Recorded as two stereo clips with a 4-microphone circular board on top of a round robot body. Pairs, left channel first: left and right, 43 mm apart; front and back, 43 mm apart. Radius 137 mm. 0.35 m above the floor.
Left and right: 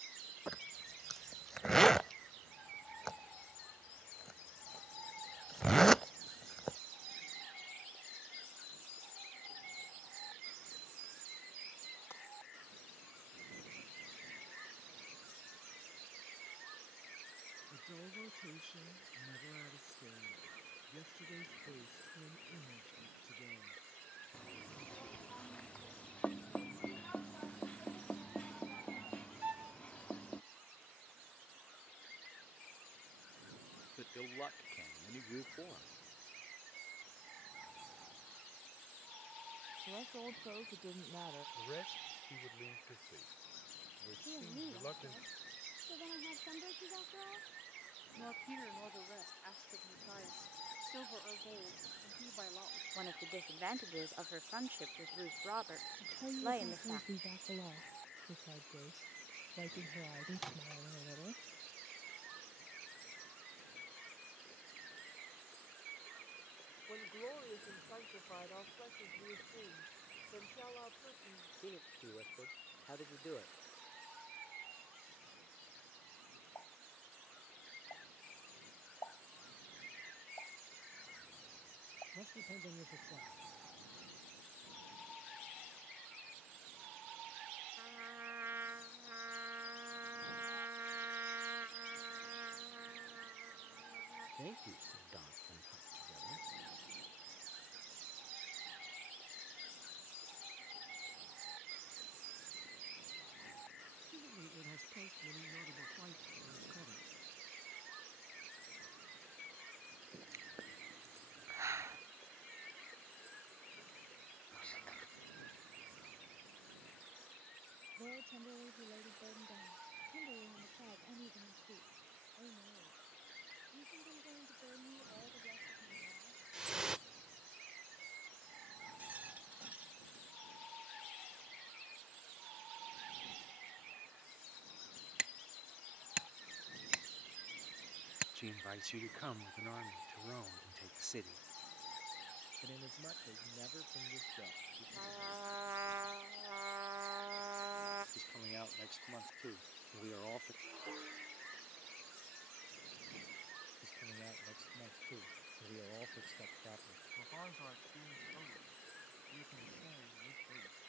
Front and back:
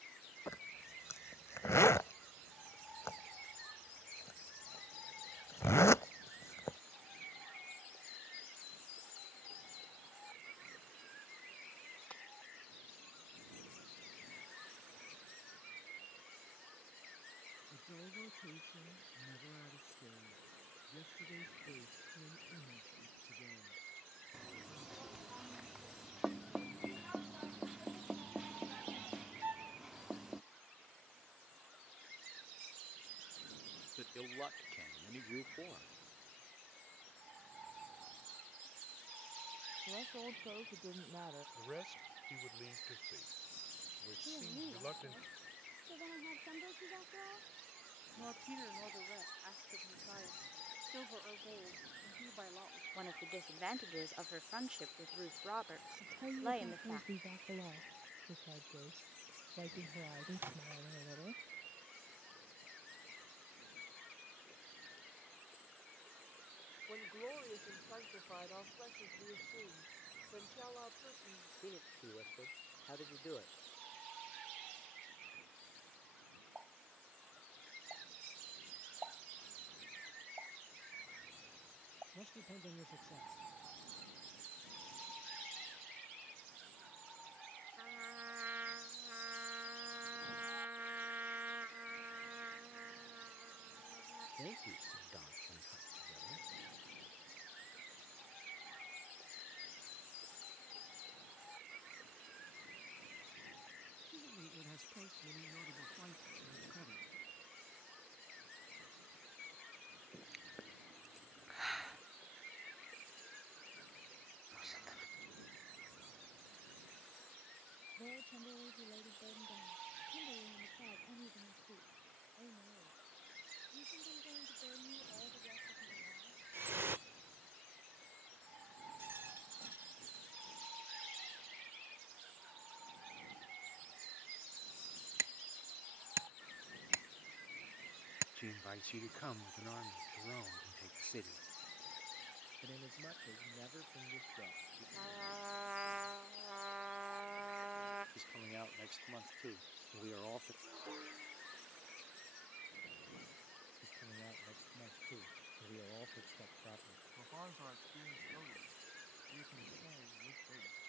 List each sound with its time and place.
0.5 s a zipper: 10° left
12.1 s breaking glass: 60° left
17.7 s a woman speaking: 10° right
24.3 s knocking: 115° left
29.4 s a violin: 140° right
34.0 s a man speaking: 95° left
39.9 s a woman speaking: 155° right
41.5 s a man speaking: 95° left
44.2 s a woman speaking: 145° right
48.2 s a woman speaking: 155° left
53.0 s a woman speaking: 110° right
56.0 s a woman speaking: straight behind
60.4 s a microwave: straight behind
66.9 s a woman speaking: 80° left
71.6 s a man speaking: 40° left
76.5 s a pop: 110° left
82.1 s a man speaking: 80° right
87.8 s a trumpet: 130° right
94.4 s a man speaking: 125° right
104.0 s a man speaking: 85° right
110.1 s a pop: 90° right
114.5 s whispering: 105° left
118.0 s a woman speaking: 60° right
122.4 s a woman speaking: 120° right
126.5 s dripping: 165° right
129.0 s a rattle: 145° right
135.2 s hammering: 160° right
138.3 s a man speaking: 20° right
142.6 s a man speaking: 120° right
144.9 s a trumpet: 105° right
148.2 s a man speaking: 140° left
150.6 s dishes clattering: 135° right
153.8 s a man speaking: 20° right
157.2 s a man speaking: 155° left